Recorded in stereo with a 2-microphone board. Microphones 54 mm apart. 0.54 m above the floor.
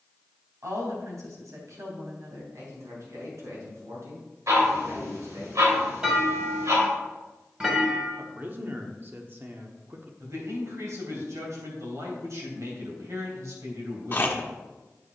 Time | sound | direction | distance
0.6 | a woman speaking | 75° right (ahead or behind) | 3 m
2.5 | a man speaking | 75° right (ahead or behind) | 3.5 m
4.5 | ticking | 65° right (ahead or behind) | 3 m
6.0 | a clunk | 15° right (ahead or behind) | 2.5 m
8.2 | a man speaking | 40° right (ahead or behind) | 0.9 m
10.2 | a man speaking | 65° right (ahead or behind) | 3 m
14.1 | chewing | 35° left (ahead or behind) | 1.1 m